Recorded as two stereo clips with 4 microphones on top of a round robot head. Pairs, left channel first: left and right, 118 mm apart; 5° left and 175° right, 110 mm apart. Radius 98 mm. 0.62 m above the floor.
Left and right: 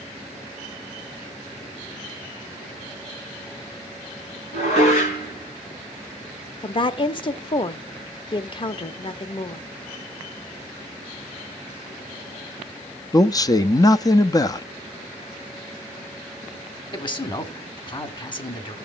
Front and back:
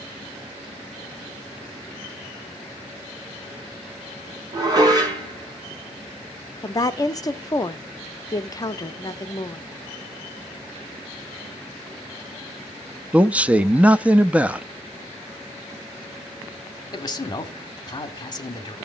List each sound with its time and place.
4.5 s dishes clattering: 135° left, 5 m
6.6 s a woman speaking: 55° left, 1.2 m
13.1 s a man speaking: 115° left, 0.8 m
16.9 s a man speaking: 50° left, 2.5 m